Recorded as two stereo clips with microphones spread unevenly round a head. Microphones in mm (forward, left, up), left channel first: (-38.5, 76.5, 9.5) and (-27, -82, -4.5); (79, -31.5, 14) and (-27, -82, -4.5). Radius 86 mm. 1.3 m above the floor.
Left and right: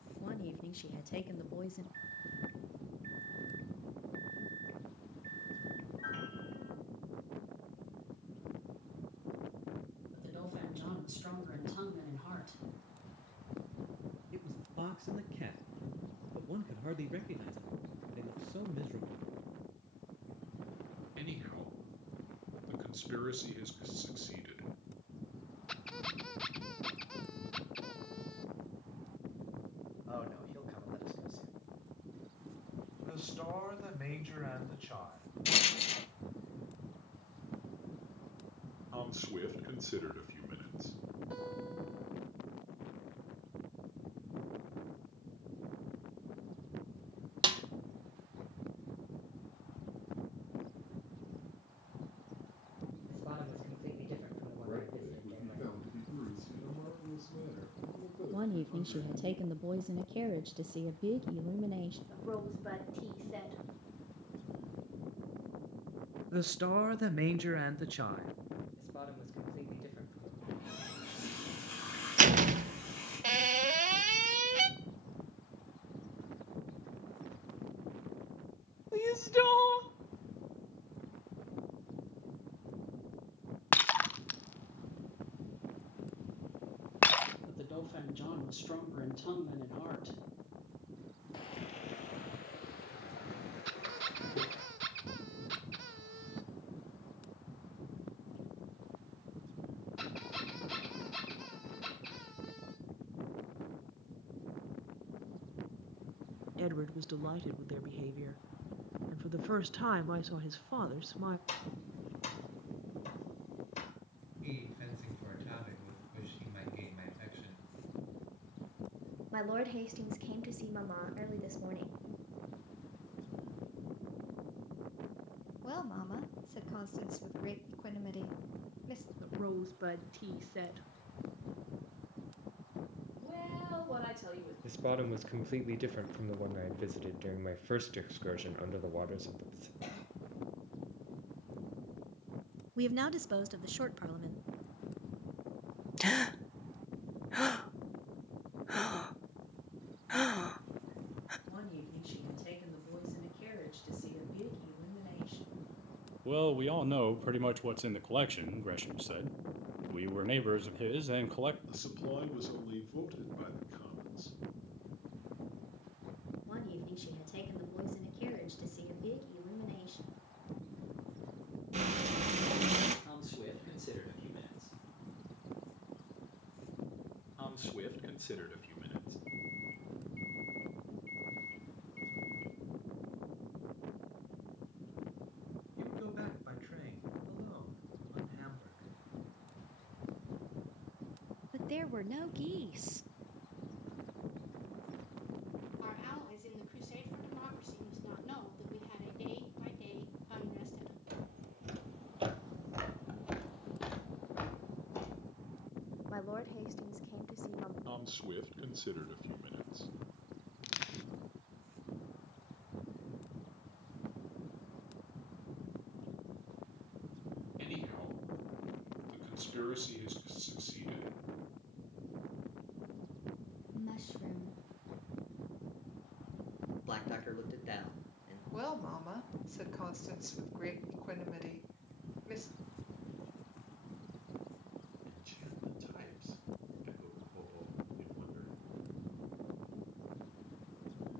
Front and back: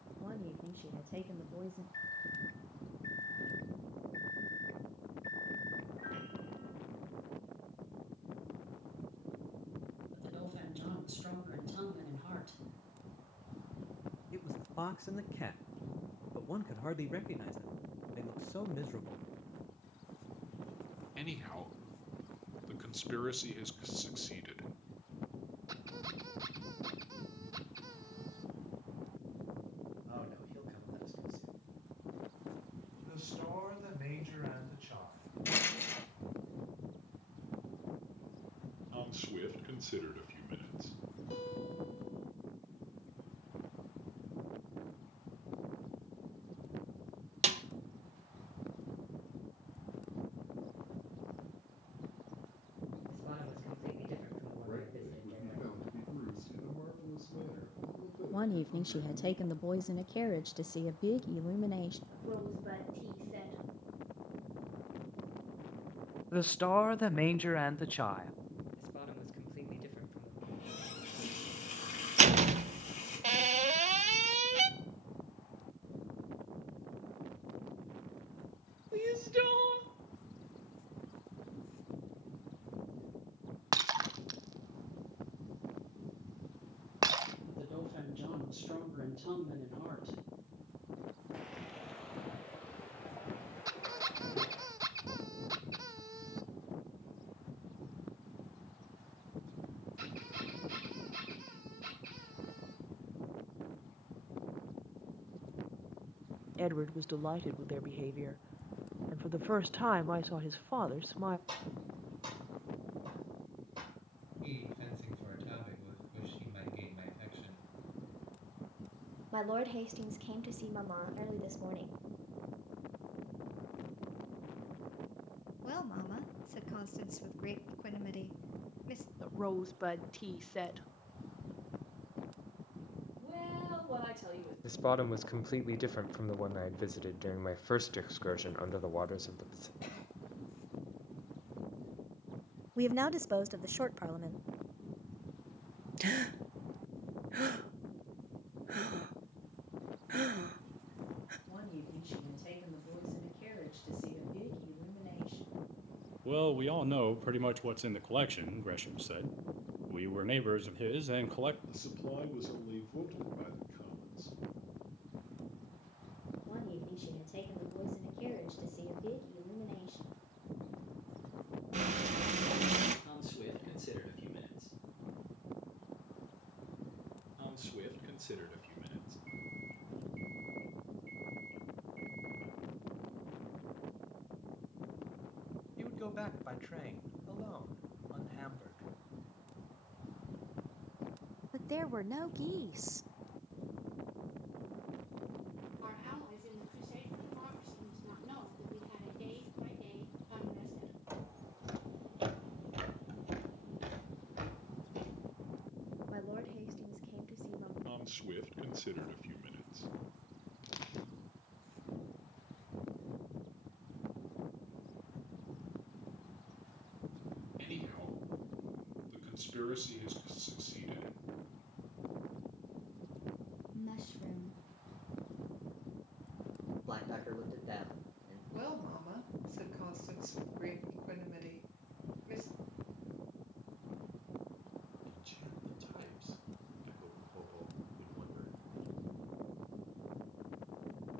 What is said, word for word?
One evening she had taken the boys in... But the ill-fed John was stronger in tongue than in heart. It was the fox and the cat, but one could hardly recognize them. They looked so miserable. Anyhow, the conspiracy has succeeded. Oh no, he'll come and let us go soon. The star, the manger, and the child. Tom Swift considered a few minutes. This body was completely different from the one I visited daily. One evening she had taken the boys in a carriage to see a big illumination. A rosebud tea set. The star, the manger, and the child. This body was completely different from the one. Please don't! But the Dauphin John was stronger in tongue than in heart. Edward was delighted with their behavior, and for the first time I saw his father smile. He, fencing for a topic with which he might gain my affection. My Lord Hastings came to see Mamma early this morning. Well, Mamma, said Constance with great equanimity. Miss the rosebud tea set. Well, what I tell you is... This bottom was completely different from the one I had visited during my first excursion under the waters of the Pacific. We have now disposed of the short parliament. One evening she had taken the boys in a carriage to see a big illumination. Well, we all know pretty much what's in the collection, Gresham said. We were neighbors of his and collect... The supply was only voted by the Commons. One evening she had taken the boys in a carriage to see a big illumination. Tom Swift considered a few minutes. Tom Swift considered a few minutes. He would go back by train, alone, unhampered. But there were no geese. Our allies in the crusade for democracy must not know that we had a day-by-day unrest at My Lord Hastings came to see Mamma. Tom Swift considered a few minutes. Anyhow, the conspiracy has succeeded. Mushroom. Blackbacker looked it down and... Well, Mamma, said Constance with great equanimity. Miss... Enchant the types, echoed Popo in wonder.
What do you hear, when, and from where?
0.2 s a woman speaking: 130° left, 1.4 m
1.9 s a microwave: 30° right, 0.5 m
6.0 s a piano: 160° left, 3.5 m
10.1 s a woman speaking: 125° right, 7 m
14.3 s a man speaking: 45° right, 1.1 m
21.2 s a man speaking: 70° right, 2 m
25.7 s a squeak: 160° left, 0.6 m
30.1 s a man speaking: 170° right, 5 m
33.0 s a man speaking: 170° right, 7.5 m
35.5 s a rattle: 75° left, 0.5 m
38.9 s a man speaking: 160° right, 3 m
41.3 s a guitar: straight ahead, 2.5 m
47.4 s a snare drum: 145° right, 1.3 m
53.1 s a man speaking: 140° right, 4.5 m
54.6 s a man speaking: 40° left, 4.5 m
58.3 s a woman speaking: 35° right, 0.6 m
62.1 s a woman speaking: straight behind, 5 m
66.3 s a man speaking: 55° right, 0.8 m
68.8 s a man speaking: 20° left, 2.5 m
70.4 s a running tap: 15° left, 5.5 m
72.2 s a door slam: 130° right, 0.8 m
78.9 s crying: 165° left, 0.7 m
83.7 s breaking glass: 150° left, 0.5 m
87.5 s a woman speaking: 150° left, 3 m
91.3 s footsteps: 110° left, 1.5 m; by 94.7 s 95° left, 4.5 m
93.7 s a squeak: 90° right, 1.0 m
100.0 s a squeak: 175° right, 7 m
106.6 s a woman speaking: 80° right, 0.6 m
111.5 s tapping: 140° left, 4 m
114.4 s a man speaking: 125° right, 7 m
119.3 s a woman speaking: 120° right, 2.0 m
125.6 s a woman speaking: 25° left, 1.4 m
129.2 s a woman speaking: 65° right, 1.1 m
133.2 s a woman speaking: 130° right, 5.5 m
134.6 s a man speaking: 35° right, 0.9 m
139.8 s a cough: 40° left, 3.5 m
142.8 s a woman speaking: 80° right, 0.5 m
146.0 s a gasp: straight behind, 0.7 m
151.5 s a woman speaking: 55° left, 6 m
156.2 s a man speaking: 135° right, 0.9 m
161.7 s a man speaking: 70° left, 2.5 m
166.5 s a woman speaking: 85° left, 4 m
171.7 s breathing: 135° right, 1.5 m
173.1 s a man speaking: 25° left, 3.5 m
177.4 s a man speaking: 170° left, 3 m
179.3 s a microwave: 175° left, 5.5 m
185.8 s a man speaking: 60° right, 2 m
191.5 s a woman speaking: 105° right, 0.5 m
195.8 s a woman speaking: 145° left, 4 m
201.1 s footsteps: 85° right, 1.8 m; by 205.3 s 160° left, 3 m
206.1 s a woman speaking: 165° left, 1.2 m
207.9 s a man speaking: 150° right, 1.0 m
210.6 s crushing: 95° left, 0.6 m
217.6 s a man speaking: 135° right, 5.5 m
223.7 s a woman speaking: 50° left, 0.9 m
226.9 s a man speaking: 135° left, 3.5 m
228.5 s a woman speaking: 175° right, 4.5 m
235.1 s a man speaking: 120° right, 5 m